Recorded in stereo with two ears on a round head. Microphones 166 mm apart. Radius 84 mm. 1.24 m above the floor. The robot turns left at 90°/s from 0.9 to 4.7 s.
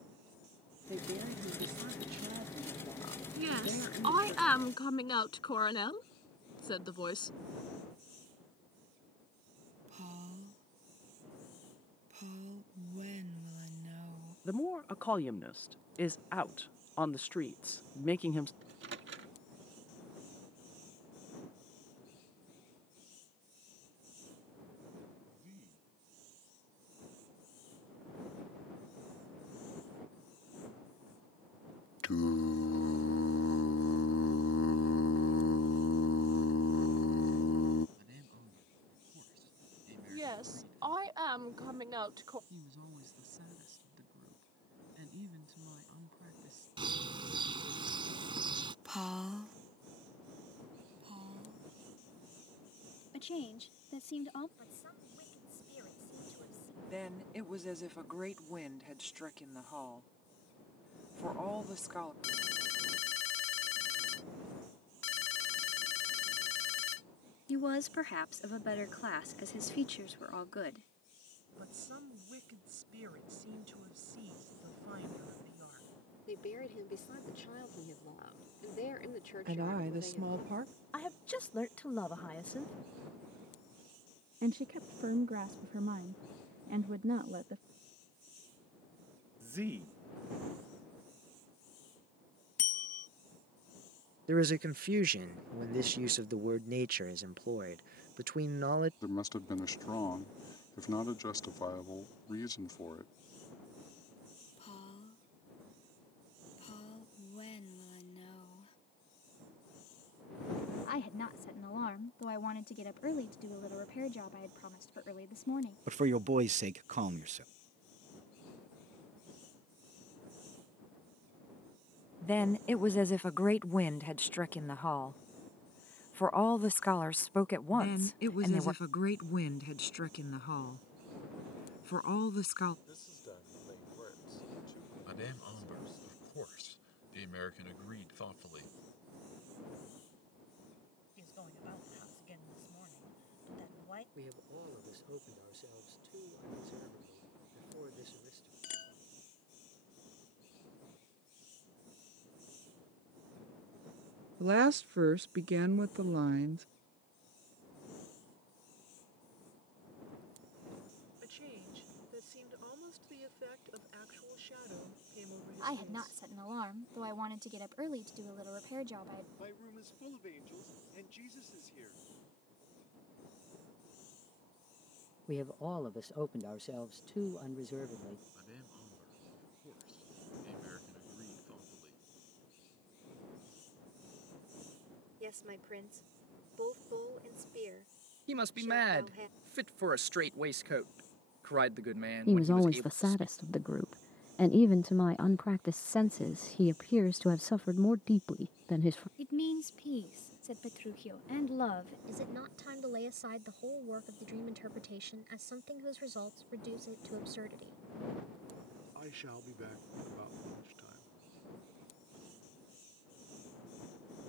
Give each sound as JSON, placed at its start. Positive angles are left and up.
{"t": 0.9, "sound": "a woman speaking", "azimuth_deg": -15}
{"t": 3.4, "sound": "a woman speaking", "azimuth_deg": -85}
{"t": 9.9, "sound": "a woman speaking", "side_deg": -40}
{"t": 14.4, "sound": "a woman speaking", "side_deg": 10}
{"t": 18.6, "sound": "a microwave", "side_deg": -60}
{"t": 25.3, "sound": "a man speaking", "side_deg": -40}
{"t": 32.0, "sound": "singing", "side_deg": 80}
{"t": 38.0, "sound": "a man speaking", "side_deg": -60}
{"t": 40.1, "sound": "a woman speaking", "side_deg": -20}
{"t": 42.5, "sound": "a woman speaking", "side_deg": -70}
{"t": 46.8, "sound": "a bird", "side_deg": -25}
{"t": 48.9, "sound": "a woman speaking", "side_deg": -5}
{"t": 51.0, "sound": "a woman speaking", "side_deg": -30}
{"t": 53.1, "sound": "a woman speaking", "side_deg": 35}
{"t": 54.6, "sound": "a woman speaking", "side_deg": 75}
{"t": 56.8, "sound": "a woman speaking", "side_deg": 0}
{"t": 62.2, "sound": "a ringtone", "side_deg": 80}
{"t": 67.5, "sound": "a woman speaking", "side_deg": 60}
{"t": 71.6, "sound": "a woman speaking", "side_deg": -75}
{"t": 76.3, "sound": "a woman speaking", "side_deg": 50}
{"t": 79.5, "sound": "a woman speaking", "side_deg": -50}
{"t": 80.9, "sound": "a woman speaking", "side_deg": 5}
{"t": 84.4, "sound": "a woman speaking", "side_deg": -45}
{"t": 89.4, "sound": "a man speaking", "side_deg": -15}
{"t": 92.6, "sound": "a bell", "side_deg": 50}
{"t": 94.3, "sound": "a man speaking", "side_deg": -50}
{"t": 99.0, "sound": "a man speaking", "side_deg": 20}
{"t": 104.6, "sound": "a woman speaking", "side_deg": 35}
{"t": 110.8, "sound": "a woman speaking", "side_deg": 55}
{"t": 115.9, "sound": "a man speaking", "side_deg": -40}
{"t": 122.2, "sound": "a woman speaking", "side_deg": 10}
{"t": 127.7, "sound": "a woman speaking", "side_deg": 60}
{"t": 132.8, "sound": "a man speaking", "side_deg": 25}
{"t": 135.1, "sound": "a man speaking", "side_deg": 85}
{"t": 141.2, "sound": "a woman speaking", "side_deg": 50}
{"t": 144.2, "sound": "a man speaking", "side_deg": -70}
{"t": 148.6, "sound": "a clink", "side_deg": 40}
{"t": 154.4, "sound": "a woman speaking", "side_deg": -60}
{"t": 161.2, "sound": "a woman speaking", "side_deg": -65}
{"t": 165.6, "sound": "a woman speaking", "side_deg": -20}
{"t": 169.4, "sound": "a man speaking", "side_deg": 40}
{"t": 175.3, "sound": "a man speaking", "side_deg": 0}
{"t": 178.3, "sound": "a man speaking", "side_deg": -5}
{"t": 185.2, "sound": "a woman speaking", "side_deg": -45}
{"t": 188.3, "sound": "a man speaking", "side_deg": -60}
{"t": 192.3, "sound": "a woman speaking", "side_deg": 10}
{"t": 199.2, "sound": "a woman speaking", "side_deg": 45}
{"t": 202.1, "sound": "a woman speaking", "side_deg": -65}
{"t": 208.9, "sound": "a man speaking", "side_deg": -70}